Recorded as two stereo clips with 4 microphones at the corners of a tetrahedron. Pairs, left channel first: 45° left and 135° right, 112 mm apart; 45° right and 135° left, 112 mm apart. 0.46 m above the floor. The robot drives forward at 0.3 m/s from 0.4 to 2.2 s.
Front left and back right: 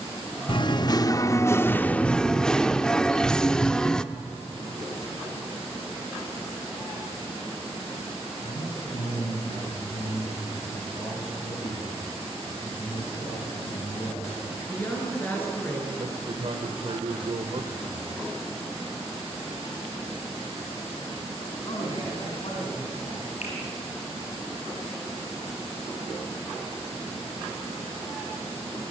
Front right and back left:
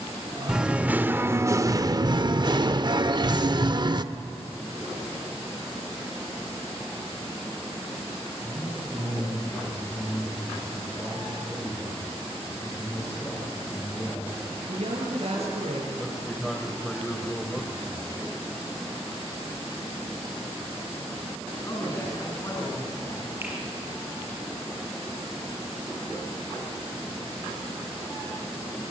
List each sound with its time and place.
0.5 s singing: 55° left, 0.6 m; by 4.0 s 125° left, 0.6 m
8.4 s a man speaking: 25° left, 9 m
14.7 s a man speaking: 115° left, 7 m
16.0 s a man speaking: 130° right, 1.8 m
21.6 s a man speaking: 15° left, 5.5 m
23.4 s a finger snap: 65° left, 7.5 m